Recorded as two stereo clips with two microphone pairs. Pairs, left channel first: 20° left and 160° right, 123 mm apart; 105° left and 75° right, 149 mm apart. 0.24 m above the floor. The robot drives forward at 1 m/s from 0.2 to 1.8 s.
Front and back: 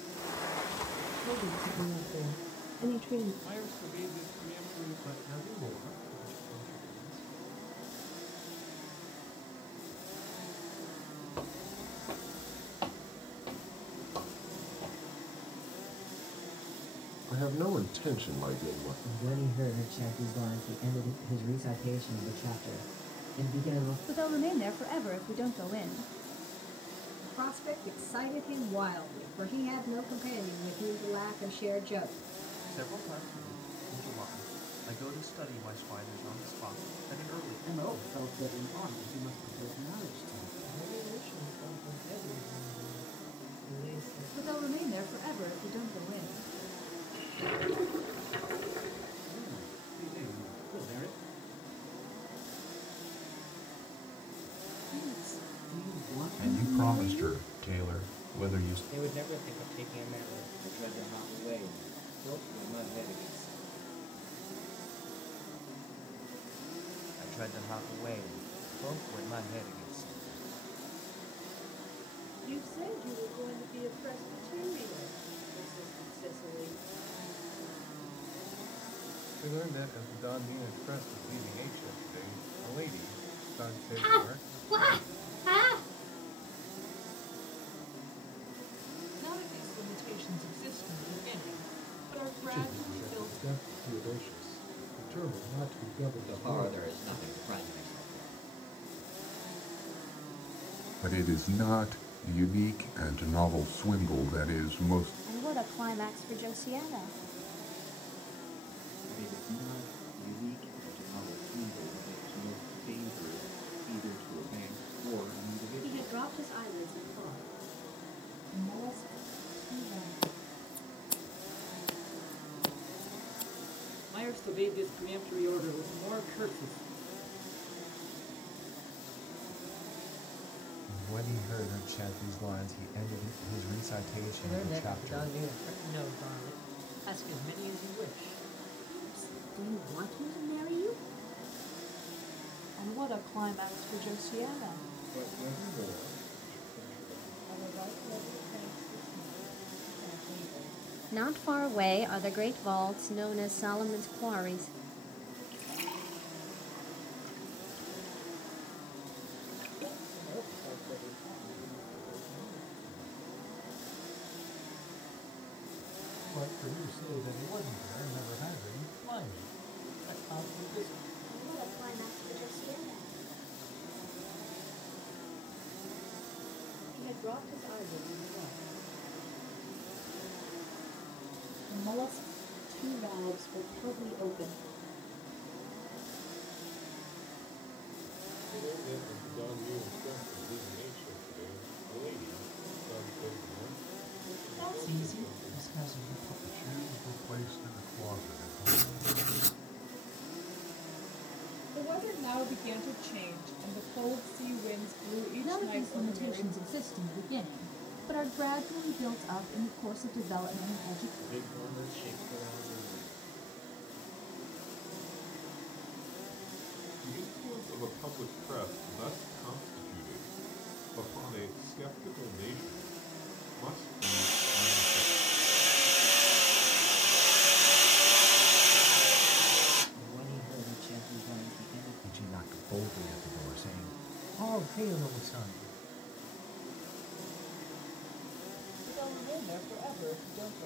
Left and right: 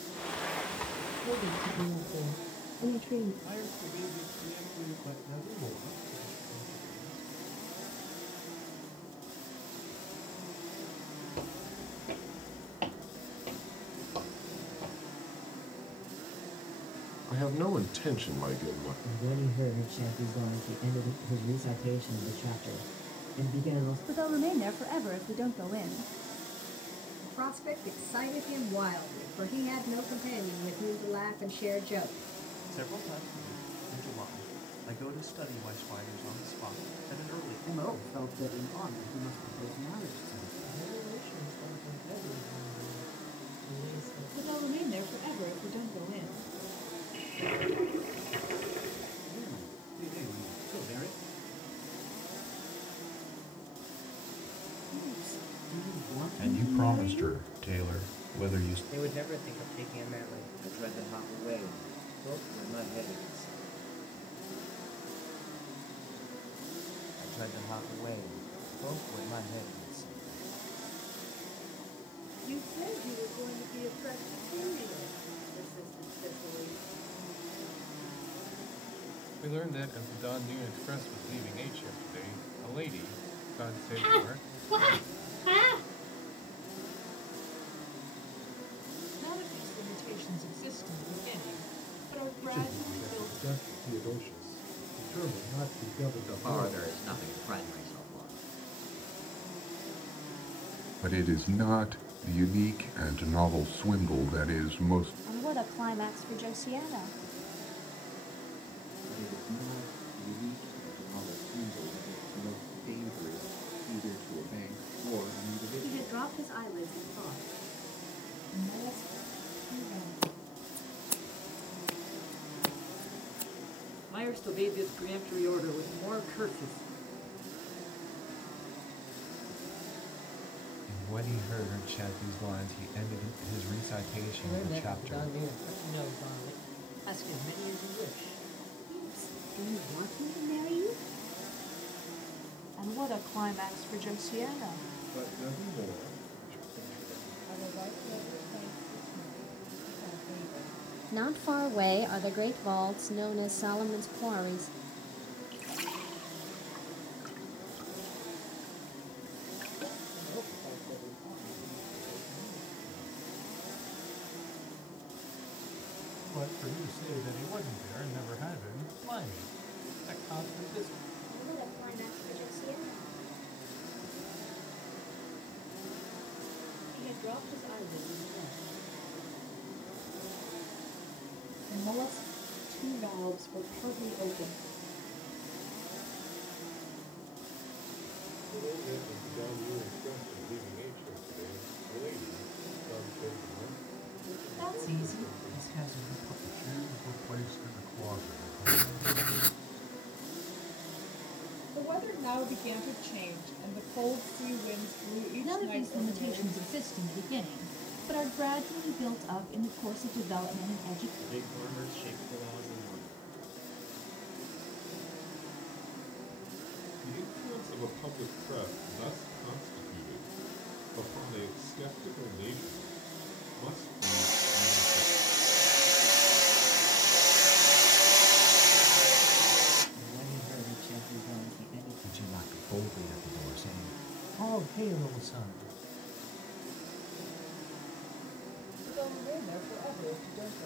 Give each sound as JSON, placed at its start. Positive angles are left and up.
{"t": 1.2, "sound": "a woman speaking", "azimuth_deg": -135, "distance_m": 5.0}
{"t": 3.4, "sound": "a man speaking", "azimuth_deg": -95, "distance_m": 1.6}
{"t": 5.0, "sound": "a man speaking", "azimuth_deg": 155, "distance_m": 1.6}
{"t": 11.3, "sound": "footsteps", "azimuth_deg": -85, "distance_m": 1.7}
{"t": 17.3, "sound": "a man speaking", "azimuth_deg": -165, "distance_m": 1.7}
{"t": 19.0, "sound": "a man speaking", "azimuth_deg": -115, "distance_m": 2.5}
{"t": 24.1, "sound": "a woman speaking", "azimuth_deg": -40, "distance_m": 1.0}
{"t": 27.2, "sound": "a woman speaking", "azimuth_deg": -130, "distance_m": 3.0}
{"t": 32.7, "sound": "a man speaking", "azimuth_deg": 160, "distance_m": 1.1}
{"t": 37.7, "sound": "a man speaking", "azimuth_deg": 180, "distance_m": 2.5}
{"t": 40.6, "sound": "a woman speaking", "azimuth_deg": -145, "distance_m": 6.0}
{"t": 44.4, "sound": "a woman speaking", "azimuth_deg": -115, "distance_m": 2.5}
{"t": 47.1, "sound": "a toilet flushing", "azimuth_deg": -110, "distance_m": 2.5}
{"t": 49.2, "sound": "a man speaking", "azimuth_deg": -170, "distance_m": 3.0}
{"t": 54.9, "sound": "a woman speaking", "azimuth_deg": -135, "distance_m": 4.5}
{"t": 56.4, "sound": "a man speaking", "azimuth_deg": 170, "distance_m": 1.8}
{"t": 58.9, "sound": "a man speaking", "azimuth_deg": 180, "distance_m": 3.0}
{"t": 60.6, "sound": "a man speaking", "azimuth_deg": -145, "distance_m": 3.0}
{"t": 67.2, "sound": "a man speaking", "azimuth_deg": 95, "distance_m": 1.1}
{"t": 72.5, "sound": "a woman speaking", "azimuth_deg": 180, "distance_m": 3.0}
{"t": 79.4, "sound": "a man speaking", "azimuth_deg": -170, "distance_m": 1.0}
{"t": 84.0, "sound": "a scream", "azimuth_deg": -120, "distance_m": 3.0}
{"t": 89.2, "sound": "a woman speaking", "azimuth_deg": 160, "distance_m": 2.5}
{"t": 92.4, "sound": "a man speaking", "azimuth_deg": 175, "distance_m": 3.0}
{"t": 96.3, "sound": "a man speaking", "azimuth_deg": -160, "distance_m": 2.0}
{"t": 101.0, "sound": "a man speaking", "azimuth_deg": -15, "distance_m": 1.0}
{"t": 105.3, "sound": "a woman speaking", "azimuth_deg": -115, "distance_m": 1.3}
{"t": 109.1, "sound": "a man speaking", "azimuth_deg": -145, "distance_m": 4.5}
{"t": 115.8, "sound": "a woman speaking", "azimuth_deg": 180, "distance_m": 3.0}
{"t": 118.5, "sound": "a woman speaking", "azimuth_deg": -105, "distance_m": 5.5}
{"t": 120.2, "sound": "scissors", "azimuth_deg": -10, "distance_m": 0.8}
{"t": 124.1, "sound": "a man speaking", "azimuth_deg": -170, "distance_m": 3.5}
{"t": 130.9, "sound": "a man speaking", "azimuth_deg": 35, "distance_m": 1.3}
{"t": 134.4, "sound": "a man speaking", "azimuth_deg": 125, "distance_m": 1.3}
{"t": 135.8, "sound": "a woman speaking", "azimuth_deg": 155, "distance_m": 1.5}
{"t": 138.9, "sound": "a woman speaking", "azimuth_deg": -110, "distance_m": 3.0}
{"t": 142.8, "sound": "a woman speaking", "azimuth_deg": -165, "distance_m": 1.9}
{"t": 145.1, "sound": "a man speaking", "azimuth_deg": -160, "distance_m": 4.0}
{"t": 147.5, "sound": "a woman speaking", "azimuth_deg": -135, "distance_m": 5.5}
{"t": 151.1, "sound": "a woman speaking", "azimuth_deg": -90, "distance_m": 1.1}
{"t": 155.5, "sound": "a splash", "azimuth_deg": -160, "distance_m": 1.7}
{"t": 160.2, "sound": "a man speaking", "azimuth_deg": -140, "distance_m": 6.0}
{"t": 166.3, "sound": "a man speaking", "azimuth_deg": 10, "distance_m": 1.6}
{"t": 171.3, "sound": "a woman speaking", "azimuth_deg": -110, "distance_m": 3.5}
{"t": 176.9, "sound": "a woman speaking", "azimuth_deg": -115, "distance_m": 4.0}
{"t": 181.7, "sound": "a woman speaking", "azimuth_deg": -160, "distance_m": 4.5}
{"t": 188.5, "sound": "a man speaking", "azimuth_deg": -145, "distance_m": 6.0}
{"t": 194.6, "sound": "a woman speaking", "azimuth_deg": -10, "distance_m": 1.8}
{"t": 196.4, "sound": "a man speaking", "azimuth_deg": -30, "distance_m": 1.5}
{"t": 198.7, "sound": "writing", "azimuth_deg": -175, "distance_m": 0.6}
{"t": 201.8, "sound": "a woman speaking", "azimuth_deg": -130, "distance_m": 5.0}
{"t": 205.4, "sound": "a woman speaking", "azimuth_deg": -130, "distance_m": 1.9}
{"t": 211.2, "sound": "a man speaking", "azimuth_deg": -160, "distance_m": 3.5}
{"t": 217.0, "sound": "a man speaking", "azimuth_deg": -90, "distance_m": 1.7}
{"t": 224.0, "sound": "hammering", "azimuth_deg": -140, "distance_m": 1.8}
{"t": 229.9, "sound": "a man speaking", "azimuth_deg": -155, "distance_m": 5.0}
{"t": 232.0, "sound": "a man speaking", "azimuth_deg": 85, "distance_m": 1.0}
{"t": 238.9, "sound": "a woman speaking", "azimuth_deg": -145, "distance_m": 6.0}